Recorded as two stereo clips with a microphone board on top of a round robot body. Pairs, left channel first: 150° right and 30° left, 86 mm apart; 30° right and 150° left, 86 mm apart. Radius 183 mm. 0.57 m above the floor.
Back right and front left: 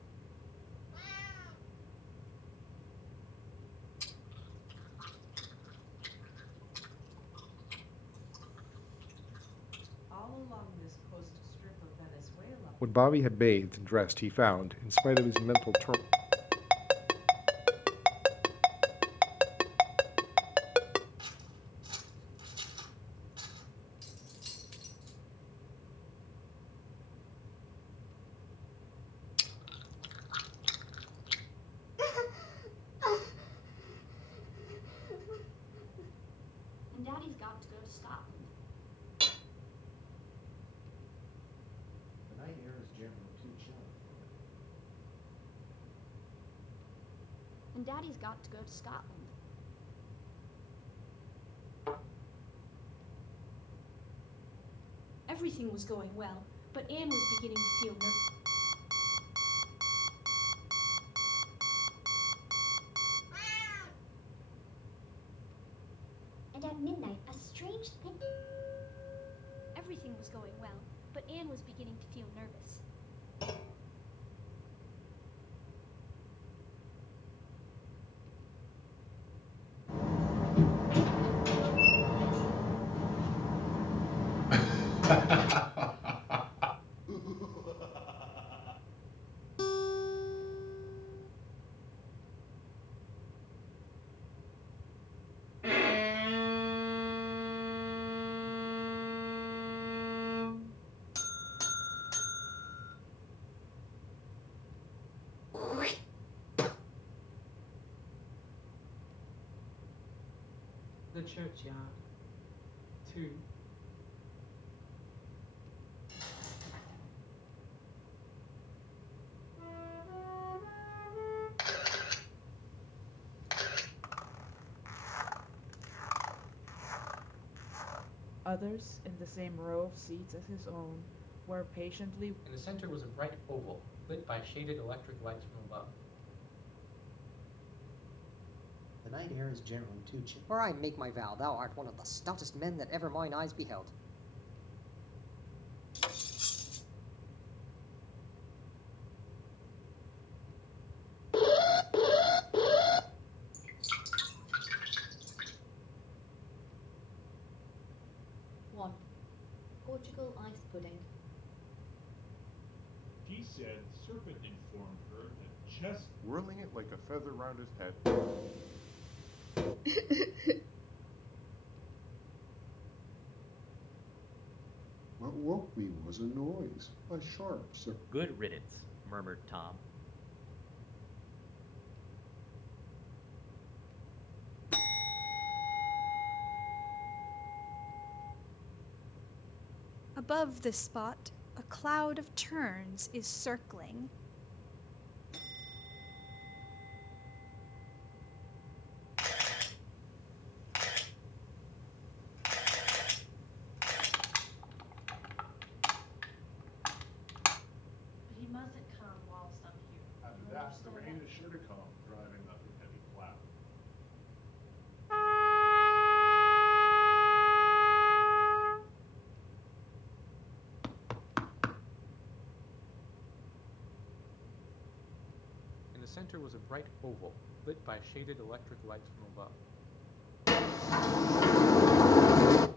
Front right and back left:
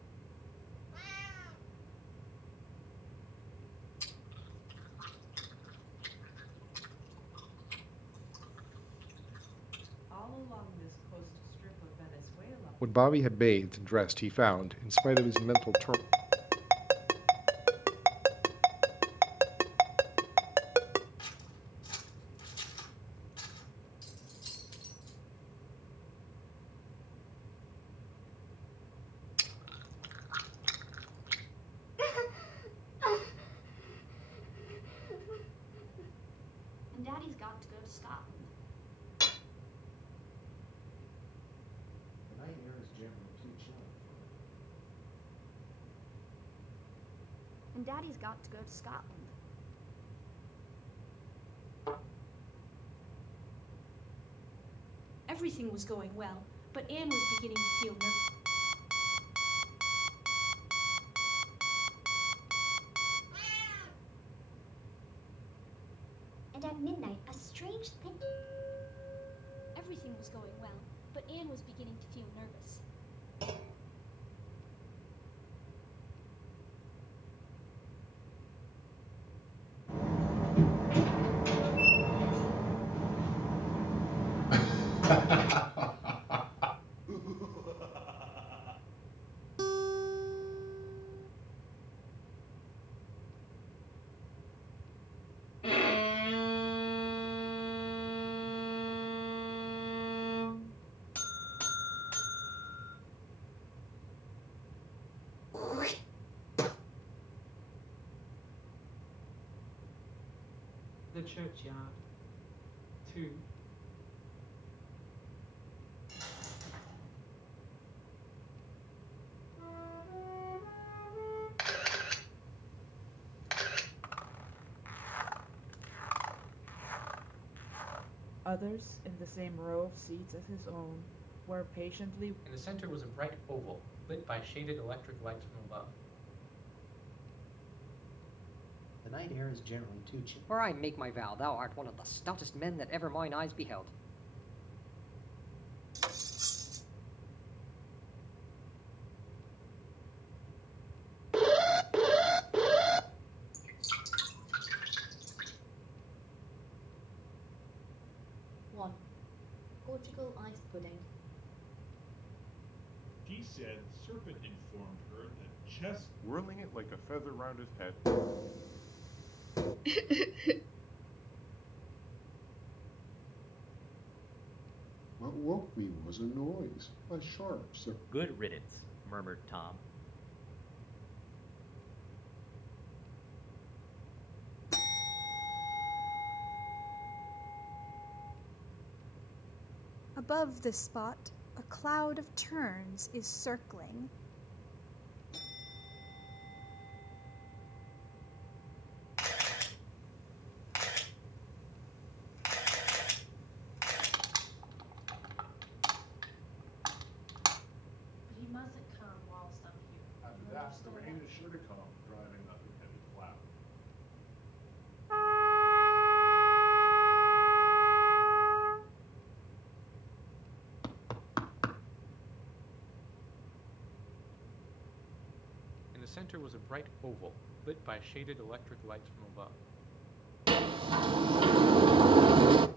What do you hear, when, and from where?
0.9 s a cat meowing: 115° right, 2.5 m
4.0 s chewing: 90° right, 8.5 m
10.1 s a woman speaking: 100° right, 5 m
12.8 s a man speaking: 100° right, 0.6 m
15.0 s a ringtone: 100° left, 0.8 m
21.2 s scissors: 5° right, 3 m
24.0 s keys jangling: 65° right, 6 m
29.4 s chewing: 145° right, 0.8 m
32.0 s a gasp: 100° right, 2.5 m
36.9 s a woman speaking: 125° right, 5.5 m
39.2 s hammering: 20° left, 0.9 m
42.3 s a man speaking: 45° right, 3.5 m
47.7 s a woman speaking: 160° right, 1.4 m
51.9 s a thud: 75° right, 4.5 m
55.3 s a woman speaking: 125° right, 3 m
57.1 s an alarm clock: 70° left, 1.1 m
63.3 s a cat meowing: 150° left, 1.6 m
66.5 s a woman speaking: 120° right, 3.5 m
68.2 s a bell: 75° right, 5.5 m
69.8 s a woman speaking: 45° right, 1.8 m
73.4 s a clunk: 170° left, 0.8 m
79.9 s a door slam: 90° right, 7 m
84.5 s laughter: 60° right, 4.5 m
87.1 s laughter: 155° right, 1.7 m
89.6 s a guitar: 170° right, 0.7 m
95.6 s a violin: 35° right, 2.5 m
101.2 s a buzzer: 100° right, 3 m
105.5 s throat clearing: 80° right, 2 m
111.1 s a woman speaking: 105° right, 8 m
116.1 s a dropped coin: 120° right, 5.5 m
119.6 s a flute: 70° right, 5 m
121.6 s a camera shutter: 110° right, 2.5 m
124.0 s a zipper: 95° right, 1.2 m
128.4 s a woman speaking: 95° left, 0.8 m
132.4 s a man speaking: 120° right, 3.5 m
139.0 s a man speaking: 5° right, 2.5 m
140.5 s a man speaking: 35° left, 1.2 m
145.9 s cutlery clinking: 160° right, 0.7 m
151.3 s an alarm: 125° right, 0.8 m
153.5 s dripping: 75° right, 8 m
158.7 s a woman speaking: 150° right, 2.5 m
163.3 s a man speaking: 115° right, 8.5 m
166.2 s a man speaking: 15° left, 1.2 m
168.1 s tapping: 50° right, 1.1 m
169.8 s laughter: 70° left, 0.8 m
175.2 s a man speaking: 10° right, 1.8 m
178.1 s a man speaking: straight ahead, 1.1 m
184.7 s a bell: 80° right, 1.3 m
190.2 s a woman speaking: 60° right, 0.7 m
195.3 s a bell: 65° right, 3.5 m
199.2 s a camera shutter: 85° right, 3.5 m
203.9 s crushing: 145° left, 1.6 m
208.3 s a woman speaking: 70° right, 6.5 m
210.2 s a man speaking: 80° right, 6.5 m
215.1 s a trumpet: 120° left, 0.9 m
220.8 s knocking: 60° right, 1.3 m
225.9 s a man speaking: 130° right, 1.0 m
230.5 s a sliding door: 160° left, 0.9 m